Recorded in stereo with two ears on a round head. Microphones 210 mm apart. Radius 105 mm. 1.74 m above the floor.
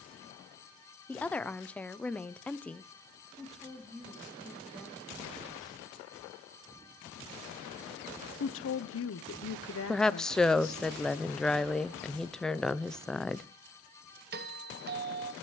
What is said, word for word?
The other armchair remained empty. Who told you to eat that? Who told you that you could act? Perhaps so, said Levin dryly, and he turned on his side.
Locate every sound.
1.1 s a woman speaking: 5° left (ahead or behind), 0.7 m
3.4 s a woman speaking: centre (ahead or behind), 3 m
8.4 s a woman speaking: 65° left (ahead or behind), 0.8 m
9.9 s a woman speaking: 5° left (ahead or behind), 0.6 m
14.3 s a doorbell: 45° right (ahead or behind), 1.2 m